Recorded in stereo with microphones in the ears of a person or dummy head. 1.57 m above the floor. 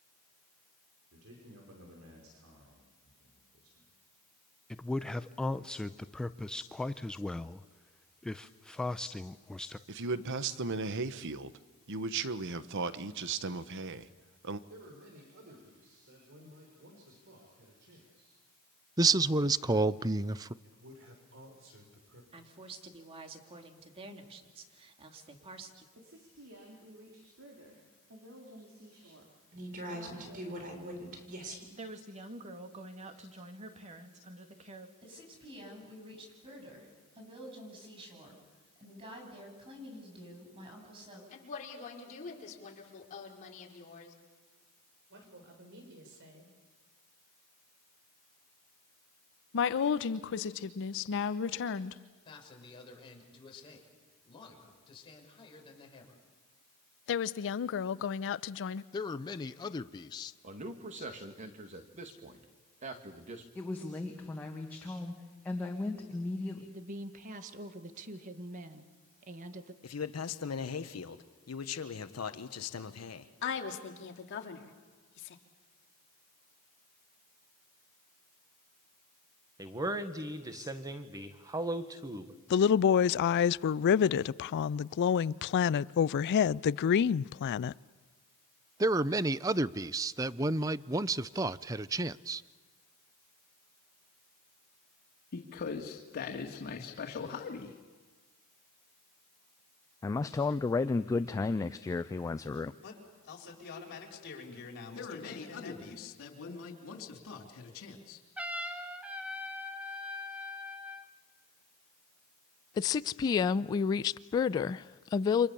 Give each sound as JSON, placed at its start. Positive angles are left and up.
{"t": 1.1, "sound": "a man speaking", "side_deg": -80, "distance_m": 6.0}
{"t": 4.7, "sound": "a man speaking", "side_deg": 0, "distance_m": 0.6}
{"t": 9.9, "sound": "a man speaking", "side_deg": -70, "distance_m": 1.3}
{"t": 14.7, "sound": "a man speaking", "side_deg": -65, "distance_m": 5.5}
{"t": 19.0, "sound": "a man speaking", "side_deg": -20, "distance_m": 0.7}
{"t": 20.6, "sound": "a man speaking", "side_deg": -75, "distance_m": 6.5}
{"t": 22.3, "sound": "a woman speaking", "side_deg": -30, "distance_m": 3.0}
{"t": 25.9, "sound": "a woman speaking", "side_deg": -75, "distance_m": 4.0}
{"t": 29.5, "sound": "a woman speaking", "side_deg": -50, "distance_m": 7.0}
{"t": 31.8, "sound": "a woman speaking", "side_deg": -40, "distance_m": 2.0}
{"t": 35.0, "sound": "a woman speaking", "side_deg": -30, "distance_m": 9.0}
{"t": 41.3, "sound": "a woman speaking", "side_deg": 50, "distance_m": 6.0}
{"t": 45.1, "sound": "a woman speaking", "side_deg": -70, "distance_m": 7.5}
{"t": 49.5, "sound": "a woman speaking", "side_deg": 60, "distance_m": 1.1}
{"t": 52.2, "sound": "a man speaking", "side_deg": 30, "distance_m": 6.5}
{"t": 57.1, "sound": "a woman speaking", "side_deg": 65, "distance_m": 0.8}
{"t": 58.9, "sound": "a man speaking", "side_deg": 25, "distance_m": 0.8}
{"t": 60.4, "sound": "a man speaking", "side_deg": -45, "distance_m": 2.0}
{"t": 63.5, "sound": "a woman speaking", "side_deg": 10, "distance_m": 1.9}
{"t": 66.7, "sound": "a woman speaking", "side_deg": -45, "distance_m": 1.9}
{"t": 69.8, "sound": "a man speaking", "side_deg": 80, "distance_m": 1.6}
{"t": 73.4, "sound": "a woman speaking", "side_deg": 70, "distance_m": 3.0}
{"t": 79.6, "sound": "a man speaking", "side_deg": -25, "distance_m": 1.5}
{"t": 82.5, "sound": "a woman speaking", "side_deg": 65, "distance_m": 0.6}
{"t": 88.8, "sound": "a man speaking", "side_deg": -20, "distance_m": 0.6}
{"t": 95.3, "sound": "a man speaking", "side_deg": 50, "distance_m": 2.0}
{"t": 100.0, "sound": "a man speaking", "side_deg": 15, "distance_m": 0.6}
{"t": 102.8, "sound": "a man speaking", "side_deg": 65, "distance_m": 5.5}
{"t": 105.0, "sound": "a man speaking", "side_deg": 85, "distance_m": 3.5}
{"t": 108.4, "sound": "a trumpet", "side_deg": -10, "distance_m": 1.6}
{"t": 112.8, "sound": "a woman speaking", "side_deg": 25, "distance_m": 0.5}